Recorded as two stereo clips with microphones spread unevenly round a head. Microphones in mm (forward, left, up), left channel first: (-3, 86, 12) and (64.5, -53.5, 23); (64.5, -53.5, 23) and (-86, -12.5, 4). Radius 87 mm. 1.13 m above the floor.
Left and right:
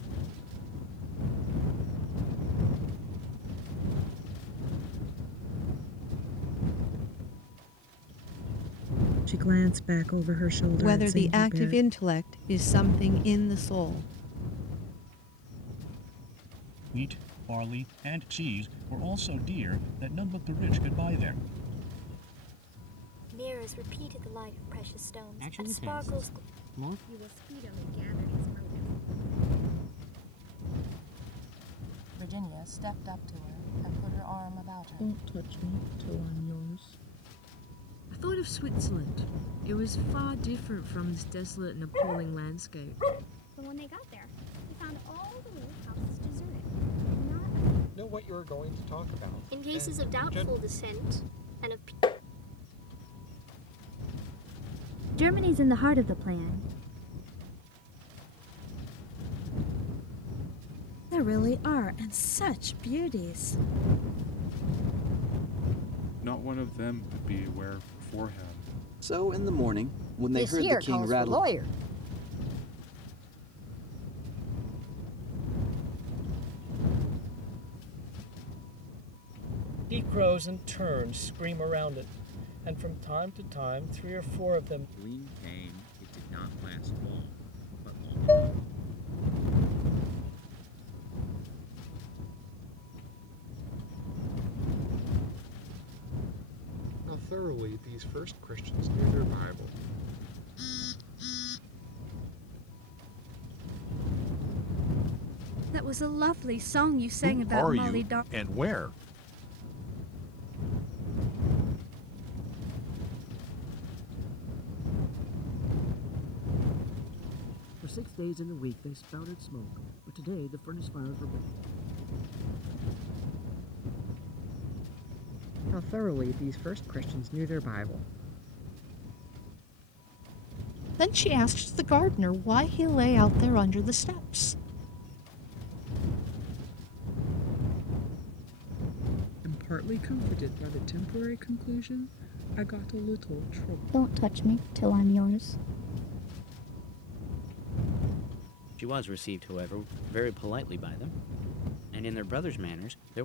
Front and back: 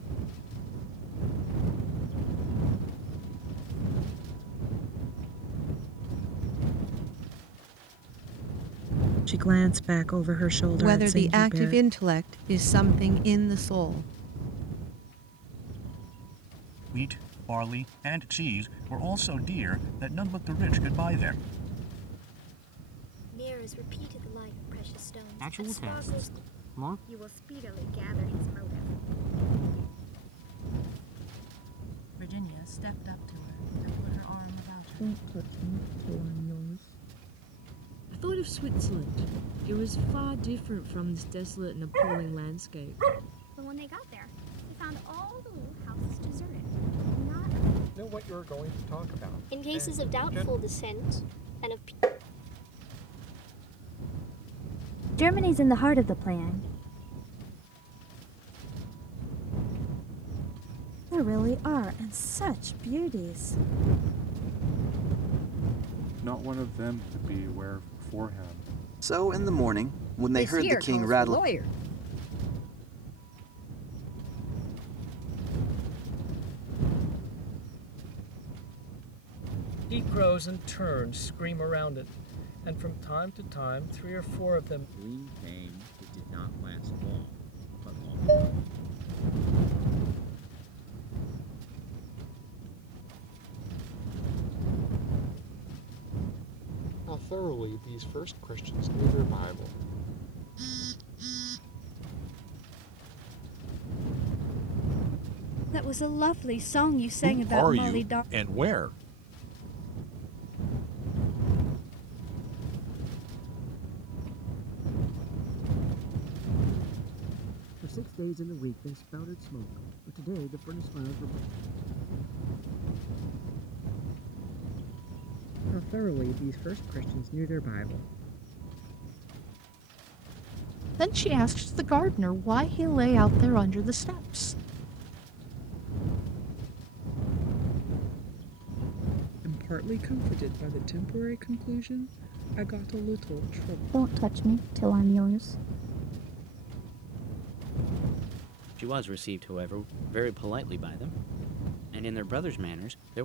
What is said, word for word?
She glanced back over her shoulder. Whether the active intellect is something in the soul. Wheat, barley, and cheese were all so dear that none but the rich could buy them. Mirrors repeated the light of precious stones. Actual and sparkles. More? You will speedily gather his motive. Virginia stepped up to her and put her arm about her. Don't touch me, Tornos. I thought of Switzerland. It was far different from this desolate and appalling landscape. But when they got there, they found all the little houses deserted. Not know what you were going to talk about. In cases and of doubtful gen- descent and of... Germany's in the heart of the plan. There really are, and such beauties. Not one of them would be aware beforehand. So in the morning, when they this heard the king rattle... lawyer. He crows and terns scream around it, and from time to time, three or four of them... Boon came, it did not last long, but long. How thoroughly these first Christians knew their Bible. That was a lovely song you sang Who about Molly Dar- and where? For six days in the week they spouted smoke, but today the furnace fires were burning. How thoroughly these first Christians knew their Bible. Then she asked the gardener why he lay out there under the steps. And partly comforted by the temporary conclusion, I got a little trouble. Don't touch me till I'm yours. She was received, however, very politely by them, and in their brother's manners, there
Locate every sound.
9.3 s a woman speaking: 110° right
10.8 s a woman speaking: 155° left
16.9 s a man speaking: 120° right
23.3 s a woman speaking: 15° left
25.4 s a man speaking: 120° right
27.1 s a woman speaking: 115° right
32.2 s a woman speaking: straight ahead
35.0 s a woman speaking: 60° left
38.1 s a woman speaking: 105° left
41.9 s a dog barking: straight behind
43.6 s a woman speaking: 160° left
48.0 s a man speaking: 65° left
49.5 s a woman speaking: 65° right
52.0 s tapping: 60° left
55.2 s a woman speaking: 90° right
61.1 s a woman speaking: 90° left
66.2 s a man speaking: 90° left
69.0 s a man speaking: 125° right
70.4 s a woman speaking: 5° right
79.9 s a man speaking: 25° right
85.0 s a man speaking: 95° left
88.3 s dishes clattering: 35° left
97.1 s a man speaking: 70° right
100.6 s a phone buzzing: 115° left
105.7 s a woman speaking: 55° right
107.2 s a man speaking: 160° right
117.8 s a man speaking: 55° left
125.7 s a man speaking: 25° left
131.0 s a woman speaking: 75° left
139.4 s a woman speaking: 120° left
143.9 s a woman speaking: 100° left
148.8 s a man speaking: 135° left